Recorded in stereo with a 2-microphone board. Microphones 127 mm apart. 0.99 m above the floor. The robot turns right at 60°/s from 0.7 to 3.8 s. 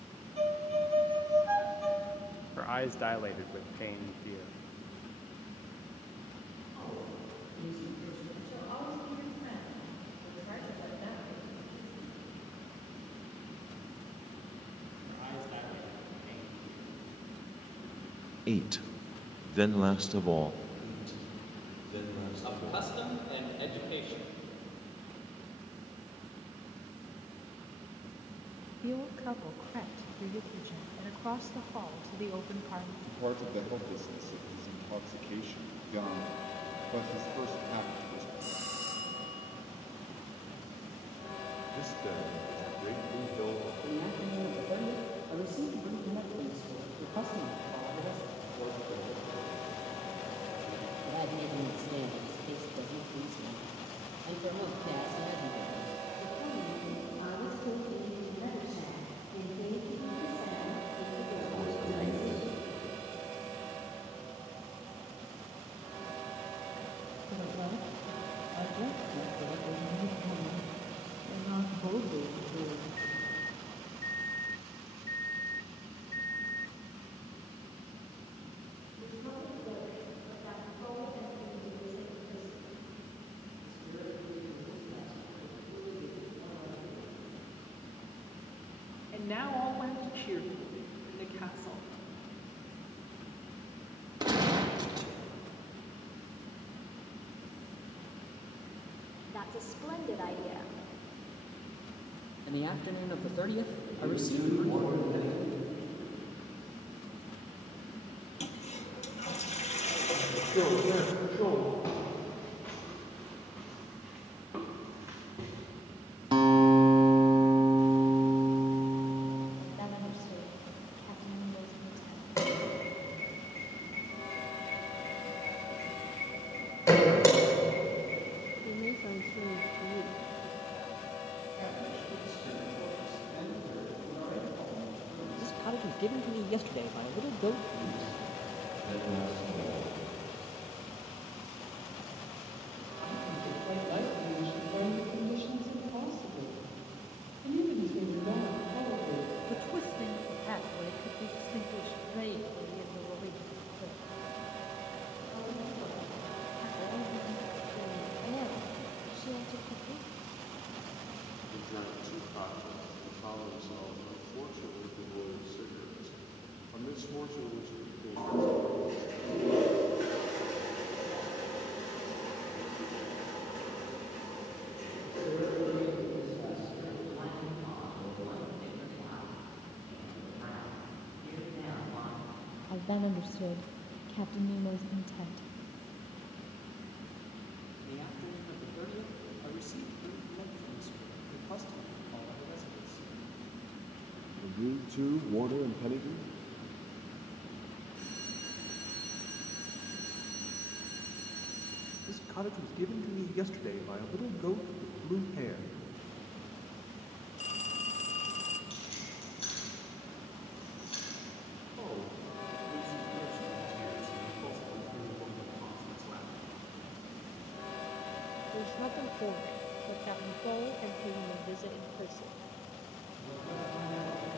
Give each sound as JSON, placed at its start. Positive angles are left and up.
{"t": 0.4, "sound": "a violin", "azimuth_deg": -70, "distance_m": 0.8}
{"t": 2.6, "sound": "a man speaking", "side_deg": 10, "distance_m": 0.5}
{"t": 6.8, "sound": "a man speaking", "side_deg": 5, "distance_m": 7.0}
{"t": 8.3, "sound": "a woman speaking", "side_deg": 75, "distance_m": 5.5}
{"t": 15.1, "sound": "a man speaking", "side_deg": -80, "distance_m": 3.0}
{"t": 18.5, "sound": "a man speaking", "side_deg": -5, "distance_m": 0.5}
{"t": 20.8, "sound": "a man speaking", "side_deg": 50, "distance_m": 3.5}
{"t": 22.4, "sound": "a man speaking", "side_deg": 45, "distance_m": 3.0}
{"t": 28.8, "sound": "a woman speaking", "side_deg": -20, "distance_m": 1.0}
{"t": 33.1, "sound": "a man speaking", "side_deg": -65, "distance_m": 1.4}
{"t": 38.4, "sound": "a bell", "side_deg": -20, "distance_m": 5.5}
{"t": 41.7, "sound": "a man speaking", "side_deg": 55, "distance_m": 2.0}
{"t": 43.8, "sound": "a man speaking", "side_deg": -40, "distance_m": 1.9}
{"t": 48.4, "sound": "a man speaking", "side_deg": 75, "distance_m": 3.0}
{"t": 51.1, "sound": "a woman speaking", "side_deg": -75, "distance_m": 1.7}
{"t": 56.2, "sound": "a woman speaking", "side_deg": 65, "distance_m": 2.5}
{"t": 61.4, "sound": "a man speaking", "side_deg": 0, "distance_m": 7.0}
{"t": 67.3, "sound": "a woman speaking", "side_deg": -55, "distance_m": 1.6}
{"t": 73.0, "sound": "a microwave", "side_deg": 30, "distance_m": 0.5}
{"t": 79.0, "sound": "a woman speaking", "side_deg": 20, "distance_m": 10.0}
{"t": 83.6, "sound": "a man speaking", "side_deg": -35, "distance_m": 7.5}
{"t": 89.1, "sound": "a woman speaking", "side_deg": 15, "distance_m": 2.0}
{"t": 94.2, "sound": "a gunshot", "side_deg": -35, "distance_m": 1.4}
{"t": 99.3, "sound": "a woman speaking", "side_deg": 20, "distance_m": 2.5}
{"t": 102.5, "sound": "a man speaking", "side_deg": 35, "distance_m": 1.4}
{"t": 103.8, "sound": "a man speaking", "side_deg": -40, "distance_m": 7.0}
{"t": 108.4, "sound": "a toilet flushing", "side_deg": 60, "distance_m": 1.0}
{"t": 110.1, "sound": "a man speaking", "side_deg": 40, "distance_m": 3.0}
{"t": 111.8, "sound": "footsteps", "side_deg": 20, "distance_m": 5.5}
{"t": 116.3, "sound": "a guitar", "side_deg": -40, "distance_m": 1.8}
{"t": 119.6, "sound": "a woman speaking", "side_deg": 80, "distance_m": 3.5}
{"t": 122.4, "sound": "an alarm", "side_deg": 25, "distance_m": 4.5}
{"t": 128.6, "sound": "a woman speaking", "side_deg": 35, "distance_m": 0.6}
{"t": 131.6, "sound": "a man speaking", "side_deg": 85, "distance_m": 7.5}
{"t": 135.4, "sound": "a man speaking", "side_deg": 50, "distance_m": 0.7}
{"t": 137.7, "sound": "a man speaking", "side_deg": 40, "distance_m": 7.5}
{"t": 143.0, "sound": "a woman speaking", "side_deg": -75, "distance_m": 2.5}
{"t": 149.5, "sound": "a man speaking", "side_deg": 15, "distance_m": 1.3}
{"t": 155.2, "sound": "a woman speaking", "side_deg": 85, "distance_m": 9.0}
{"t": 156.8, "sound": "a woman speaking", "side_deg": 75, "distance_m": 1.3}
{"t": 158.2, "sound": "a woman speaking", "side_deg": 35, "distance_m": 1.6}
{"t": 161.5, "sound": "a man speaking", "side_deg": 35, "distance_m": 2.5}
{"t": 168.2, "sound": "a toilet flushing", "side_deg": 85, "distance_m": 6.5}
{"t": 175.0, "sound": "a man speaking", "side_deg": 45, "distance_m": 5.5}
{"t": 177.2, "sound": "a man speaking", "side_deg": -5, "distance_m": 7.0}
{"t": 182.7, "sound": "a woman speaking", "side_deg": 50, "distance_m": 0.5}
{"t": 187.8, "sound": "a man speaking", "side_deg": 60, "distance_m": 2.0}
{"t": 194.4, "sound": "a man speaking", "side_deg": -60, "distance_m": 0.5}
{"t": 197.9, "sound": "a bell", "side_deg": 10, "distance_m": 6.0}
{"t": 202.1, "sound": "a man speaking", "side_deg": 25, "distance_m": 1.3}
{"t": 207.4, "sound": "a phone ringing", "side_deg": 70, "distance_m": 0.7}
{"t": 208.7, "sound": "keys jangling", "side_deg": 50, "distance_m": 5.0}
{"t": 211.8, "sound": "a man speaking", "side_deg": -20, "distance_m": 3.5}
{"t": 218.5, "sound": "a woman speaking", "side_deg": 70, "distance_m": 0.6}
{"t": 223.2, "sound": "a man speaking", "side_deg": 75, "distance_m": 7.0}